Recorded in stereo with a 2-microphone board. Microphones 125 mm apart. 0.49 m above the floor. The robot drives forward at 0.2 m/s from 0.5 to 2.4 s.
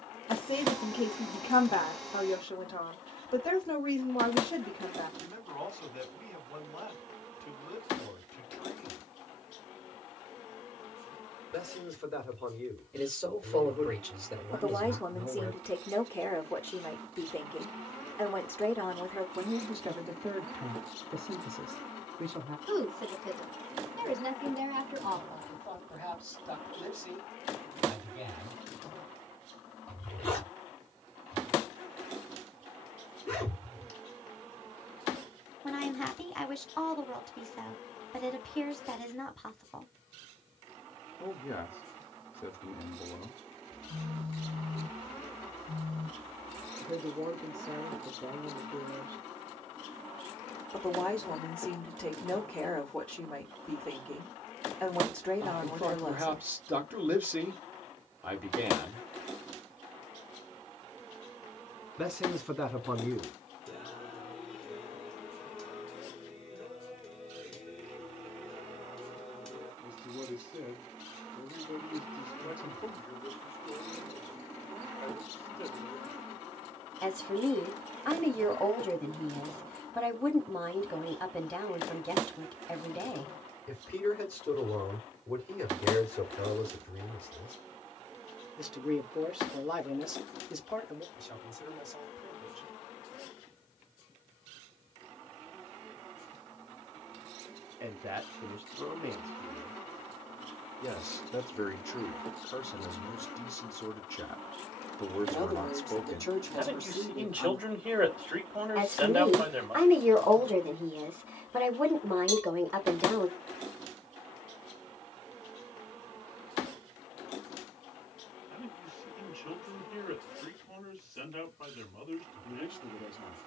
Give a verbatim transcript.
I say this in case we become bad, Alyosha went on, but there's no reason why we should become bad. Remember also that we have one left to live for, to train. Lessons for that upon you. It is so full of breaches that one. But the wise woman seemed to take no care of what she might be thinking, and went straight on with her. When we've discovered the third part, the synthesis, we shall have. Ooh, syllogism. There is nothing there after all. I thought perhaps Doctor Livesey. I began. When I am happy, I wish all the world to be so, but it appears that is not possible. Oh yes, says the man below. Heard the wanton sound of the bell on the doors. But the wise woman seemed to take no care of what she might be thinking, and went straight on I with her lesson. Perhaps Doctor Livesey. I began. Blessings for that upon you. As to what is said, everybody is dismissed. My composure was restored in a moment, and I looked steadily at him. As for me, I'm a year older than he is, but I wouldn't mind going up and down from Guestwick every day. If Peter had stood alone, would he have dared so perilous a dream as this? This degree of force or liveliness is part of what I shall consider myself privileged. And that finished the romance for you. Yes, that's very true, but Carson is a most decent sort of chap. The words were not spoken. Haven't you seen children here at street corners sent out by their mother? I'm a year older than he is, but I wouldn't mind going up and down. Haven't you seen children here at street corners sent out by their mothers to play? Next the widow's house.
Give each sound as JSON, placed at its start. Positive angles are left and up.
{"t": 0.3, "sound": "a woman speaking", "side_deg": 40, "distance_m": 1.0}
{"t": 5.2, "sound": "a man speaking", "side_deg": 5, "distance_m": 2.0}
{"t": 11.5, "sound": "a man speaking", "side_deg": 0, "distance_m": 2.0}
{"t": 12.9, "sound": "a man speaking", "side_deg": 5, "distance_m": 1.9}
{"t": 14.5, "sound": "a woman speaking", "side_deg": 15, "distance_m": 1.2}
{"t": 19.4, "sound": "a man speaking", "side_deg": -30, "distance_m": 0.7}
{"t": 22.7, "sound": "a woman speaking", "side_deg": -30, "distance_m": 1.3}
{"t": 25.3, "sound": "a man speaking", "side_deg": 5, "distance_m": 2.0}
{"t": 29.9, "sound": "a zipper", "side_deg": 10, "distance_m": 2.0}
{"t": 35.6, "sound": "a woman speaking", "side_deg": 5, "distance_m": 0.8}
{"t": 41.2, "sound": "a man speaking", "side_deg": 15, "distance_m": 0.7}
{"t": 43.7, "sound": "a phone buzzing", "side_deg": 30, "distance_m": 1.6}
{"t": 46.8, "sound": "a woman speaking", "side_deg": -25, "distance_m": 1.2}
{"t": 50.7, "sound": "a woman speaking", "side_deg": 10, "distance_m": 1.5}
{"t": 55.4, "sound": "a man speaking", "side_deg": -15, "distance_m": 1.0}
{"t": 62.0, "sound": "a man speaking", "side_deg": 0, "distance_m": 1.1}
{"t": 63.7, "sound": "singing", "side_deg": 5, "distance_m": 1.2}
{"t": 69.8, "sound": "a man speaking", "side_deg": -10, "distance_m": 0.9}
{"t": 72.4, "sound": "a man speaking", "side_deg": 20, "distance_m": 1.2}
{"t": 77.0, "sound": "a woman speaking", "side_deg": 5, "distance_m": 0.7}
{"t": 83.7, "sound": "a man speaking", "side_deg": 10, "distance_m": 2.0}
{"t": 88.6, "sound": "a man speaking", "side_deg": -5, "distance_m": 0.9}
{"t": 91.1, "sound": "a man speaking", "side_deg": 0, "distance_m": 2.0}
{"t": 97.8, "sound": "a man speaking", "side_deg": -20, "distance_m": 0.7}
{"t": 100.8, "sound": "a man speaking", "side_deg": 25, "distance_m": 0.9}
{"t": 105.2, "sound": "a woman speaking", "side_deg": 25, "distance_m": 1.4}
{"t": 106.6, "sound": "a man speaking", "side_deg": -10, "distance_m": 1.7}
{"t": 108.8, "sound": "a woman speaking", "side_deg": -15, "distance_m": 1.1}
{"t": 112.3, "sound": "a cowbell", "side_deg": 10, "distance_m": 2.0}
{"t": 118.5, "sound": "a man speaking", "side_deg": 20, "distance_m": 1.8}
{"t": 122.4, "sound": "a man speaking", "side_deg": 35, "distance_m": 1.0}